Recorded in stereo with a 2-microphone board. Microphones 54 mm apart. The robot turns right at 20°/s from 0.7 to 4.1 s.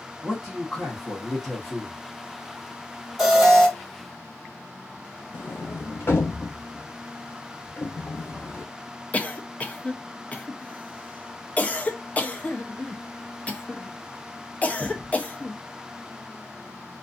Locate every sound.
0.2 s a man speaking: 5° right (ahead or behind), 1.0 m; by 2.0 s 20° left (ahead or behind), 1.0 m
3.2 s an alarm: 5° right (ahead or behind), 2 m; by 3.7 s 5° left (ahead or behind), 2 m
5.3 s a sliding door: 45° left (ahead or behind), 0.7 m
9.1 s a cough: 25° left (ahead or behind), 0.6 m